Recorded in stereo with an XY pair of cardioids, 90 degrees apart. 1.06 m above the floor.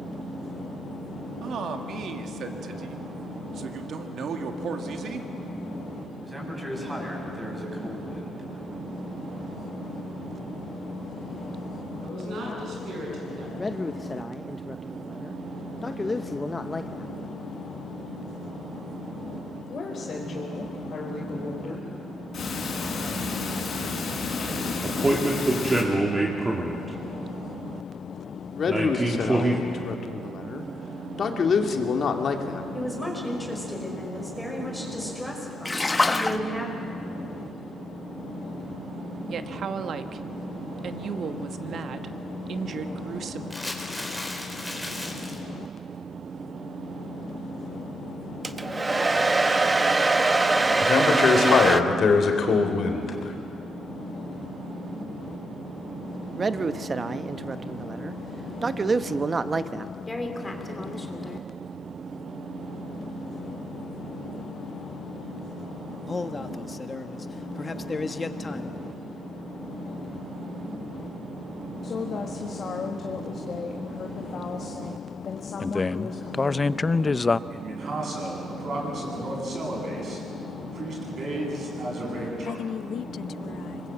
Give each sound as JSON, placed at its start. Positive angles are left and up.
{"t": 1.4, "sound": "a man speaking", "azimuth_deg": -70, "distance_m": 2.0}
{"t": 6.2, "sound": "a man speaking", "azimuth_deg": -20, "distance_m": 7.0}
{"t": 12.0, "sound": "a woman speaking", "azimuth_deg": -70, "distance_m": 9.0}
{"t": 13.6, "sound": "a man speaking", "azimuth_deg": 20, "distance_m": 0.8}
{"t": 19.7, "sound": "a woman speaking", "azimuth_deg": 45, "distance_m": 4.0}
{"t": 22.3, "sound": "ticking", "azimuth_deg": 55, "distance_m": 5.0}
{"t": 24.8, "sound": "a man speaking", "azimuth_deg": -25, "distance_m": 2.5}
{"t": 28.6, "sound": "a man speaking", "azimuth_deg": 50, "distance_m": 2.5}
{"t": 32.7, "sound": "a woman speaking", "azimuth_deg": 0, "distance_m": 5.5}
{"t": 35.6, "sound": "a splash", "azimuth_deg": 15, "distance_m": 1.1}
{"t": 39.3, "sound": "a woman speaking", "azimuth_deg": -65, "distance_m": 1.3}
{"t": 43.5, "sound": "crumpling", "azimuth_deg": 0, "distance_m": 4.0}
{"t": 48.4, "sound": "a hair dryer", "azimuth_deg": -30, "distance_m": 0.9}
{"t": 50.8, "sound": "a man speaking", "azimuth_deg": 55, "distance_m": 3.5}
{"t": 56.4, "sound": "a man speaking", "azimuth_deg": -35, "distance_m": 0.9}
{"t": 60.1, "sound": "a woman speaking", "azimuth_deg": 15, "distance_m": 2.5}
{"t": 66.1, "sound": "a man speaking", "azimuth_deg": 25, "distance_m": 1.5}
{"t": 71.8, "sound": "a woman speaking", "azimuth_deg": 50, "distance_m": 1.6}
{"t": 75.6, "sound": "a man speaking", "azimuth_deg": 25, "distance_m": 0.6}
{"t": 77.5, "sound": "a man speaking", "azimuth_deg": -60, "distance_m": 9.0}
{"t": 82.5, "sound": "a woman speaking", "azimuth_deg": 65, "distance_m": 0.5}